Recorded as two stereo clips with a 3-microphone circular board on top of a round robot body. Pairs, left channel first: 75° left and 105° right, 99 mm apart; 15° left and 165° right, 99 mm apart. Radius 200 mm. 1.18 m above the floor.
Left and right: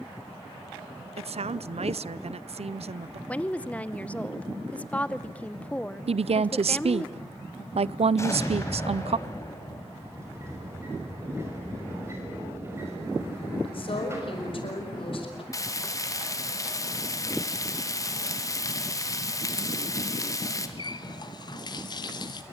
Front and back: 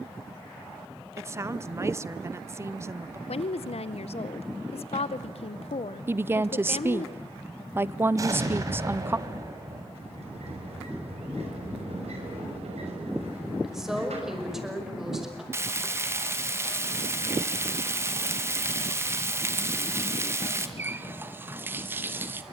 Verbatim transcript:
It sounds nicer than it seems in the book. When he was nine years old, his father became poor. He began to speak, like one who speaks uncom- So he returned most of it.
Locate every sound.
1.2 s a woman speaking: 105° right, 0.7 m
3.3 s a woman speaking: 5° right, 0.8 m
6.1 s a woman speaking: 100° right, 0.5 m
8.2 s an explosion: 140° left, 1.4 m
9.9 s a sliding door: 170° right, 6.5 m
13.6 s a woman speaking: 110° left, 5.5 m
15.5 s frying: 130° left, 2.5 m
20.8 s a running tap: 125° left, 0.9 m